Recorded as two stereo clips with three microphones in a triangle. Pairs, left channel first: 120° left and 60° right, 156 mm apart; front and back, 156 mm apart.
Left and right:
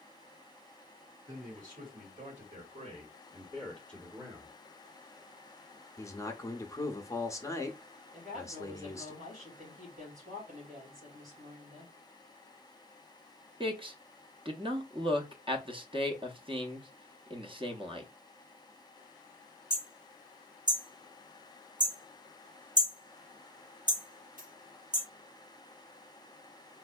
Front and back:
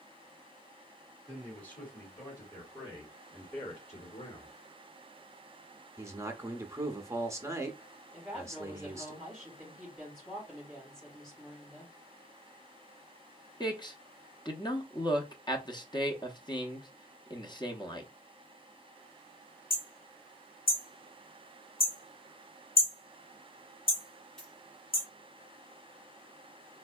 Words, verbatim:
Then they would swiftly dart at their prey and bear it to the ground. He's not going to prove a false knight. If Admiral was at home, I should think he'd been swapping again, said Miss Miranda. Hicks did not look at the state of things in the same light.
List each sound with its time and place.
1.3 s a man speaking: 80° right, 2.5 m; by 4.6 s straight ahead, 1.5 m
6.0 s a man speaking: 150° left, 0.6 m
8.1 s a woman speaking: 90° right, 3 m
13.6 s a man speaking: 35° right, 0.7 m
19.7 s hammering: straight ahead, 0.8 m
24.4 s a dropped coin: 85° right, 3 m